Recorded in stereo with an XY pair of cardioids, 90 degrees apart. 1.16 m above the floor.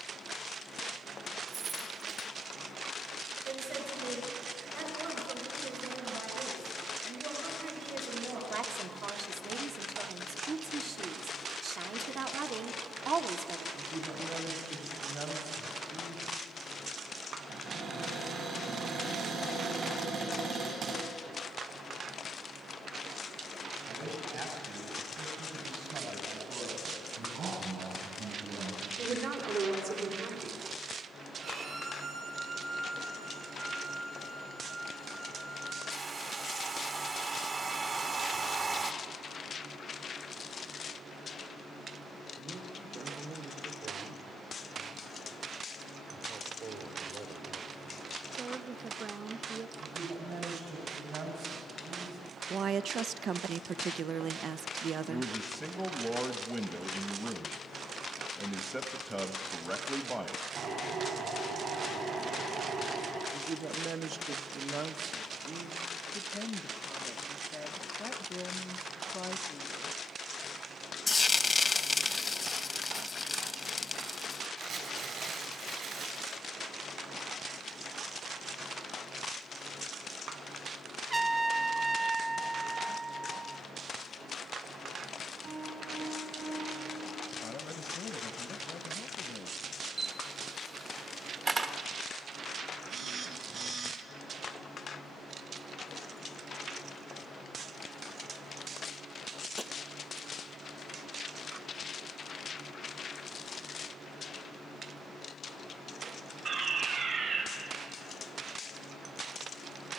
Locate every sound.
1.5 s keys jangling: 65° right, 1.4 m
3.5 s a woman speaking: 60° right, 6.5 m
8.5 s a woman speaking: 65° right, 1.9 m
13.7 s a man speaking: 60° right, 3.5 m
17.5 s a cupboard door: 70° right, 7.5 m
23.9 s a man speaking: 70° right, 7.5 m
27.2 s a man speaking: 65° right, 9.5 m
29.0 s a woman speaking: 65° right, 3 m
31.4 s a violin: 55° right, 4.5 m
35.9 s a hair dryer: 40° right, 1.3 m
42.4 s a man speaking: 70° right, 3 m
48.3 s a woman speaking: 50° right, 0.8 m
49.8 s a man speaking: 70° right, 8 m
52.5 s a woman speaking: 65° right, 0.5 m
55.1 s a man speaking: 10° right, 1.1 m
60.6 s a drill: 60° right, 8 m
63.3 s a man speaking: 60° right, 1.2 m
66.1 s a woman speaking: 35° left, 0.6 m
71.1 s frying: 30° left, 0.9 m
74.6 s crumpling: 65° right, 5.5 m
81.1 s a trumpet: 25° right, 0.7 m
85.4 s a piano: 65° right, 6 m
87.4 s a man speaking: 65° left, 1.2 m
90.0 s a camera shutter: 35° right, 1.2 m
92.9 s a phone buzzing: 60° right, 3 m
99.6 s tapping: 20° left, 0.8 m
106.5 s a fire alarm: 60° right, 3 m